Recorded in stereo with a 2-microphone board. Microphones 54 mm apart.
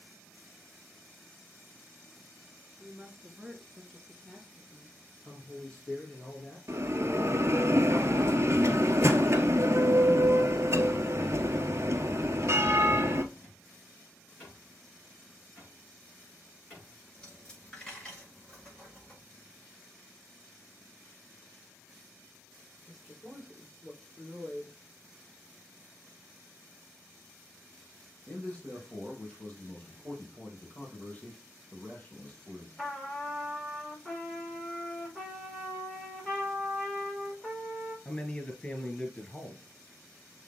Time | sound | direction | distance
2.8 | a woman speaking | 20° right (ahead or behind) | 1.2 m
5.2 | a man speaking | 25° left (ahead or behind) | 2 m
6.7 | a bell | 55° right (ahead or behind) | 0.8 m
13.3 | a cupboard door | 30° left (ahead or behind) | 5 m
17.1 | a dropped coin | 20° left (ahead or behind) | 5.5 m
22.9 | a woman speaking | 5° left (ahead or behind) | 3.5 m
28.3 | a man speaking | 25° left (ahead or behind) | 3.5 m
32.8 | a trumpet | 20° left (ahead or behind) | 5 m
38.0 | a man speaking | 20° left (ahead or behind) | 1.7 m